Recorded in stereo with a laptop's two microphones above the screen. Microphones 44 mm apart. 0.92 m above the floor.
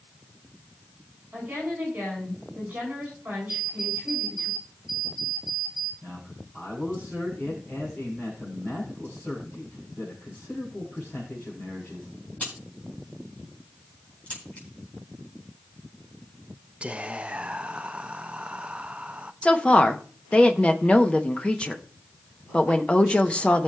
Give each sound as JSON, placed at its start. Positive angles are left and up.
{"t": 1.3, "sound": "a woman speaking", "side_deg": -35, "distance_m": 8.0}
{"t": 3.5, "sound": "an alarm clock", "side_deg": -10, "distance_m": 1.2}
{"t": 6.0, "sound": "a man speaking", "side_deg": 40, "distance_m": 5.0}
{"t": 12.4, "sound": "a crack", "side_deg": 30, "distance_m": 4.0}
{"t": 16.8, "sound": "whispering", "side_deg": -30, "distance_m": 0.6}
{"t": 19.4, "sound": "a woman speaking", "side_deg": 25, "distance_m": 0.7}